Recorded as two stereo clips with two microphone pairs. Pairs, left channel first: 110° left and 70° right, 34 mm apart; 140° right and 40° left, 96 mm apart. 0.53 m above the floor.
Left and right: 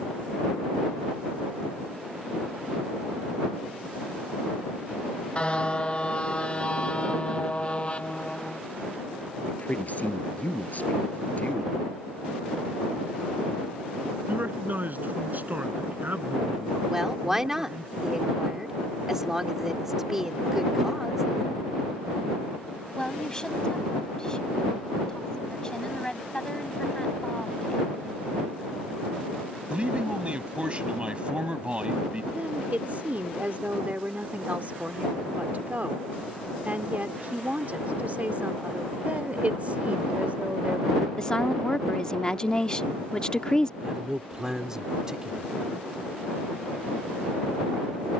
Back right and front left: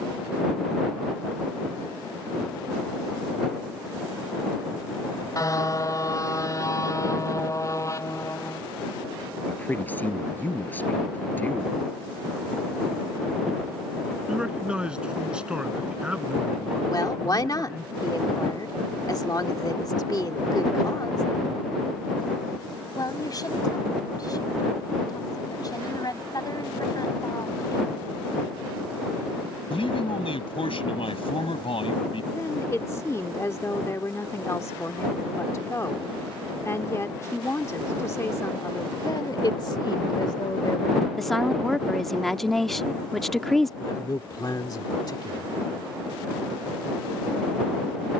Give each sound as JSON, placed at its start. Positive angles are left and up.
{"t": 5.3, "sound": "a car horn", "azimuth_deg": 170}
{"t": 9.5, "sound": "a woman speaking", "azimuth_deg": 150}
{"t": 14.3, "sound": "a man speaking", "azimuth_deg": -35}
{"t": 16.9, "sound": "a woman speaking", "azimuth_deg": -140}
{"t": 22.9, "sound": "a woman speaking", "azimuth_deg": 175}
{"t": 29.7, "sound": "a man speaking", "azimuth_deg": -125}
{"t": 32.3, "sound": "a woman speaking", "azimuth_deg": -85}
{"t": 39.0, "sound": "a woman speaking", "azimuth_deg": -105}
{"t": 41.2, "sound": "a woman speaking", "azimuth_deg": 135}
{"t": 43.8, "sound": "a man speaking", "azimuth_deg": -135}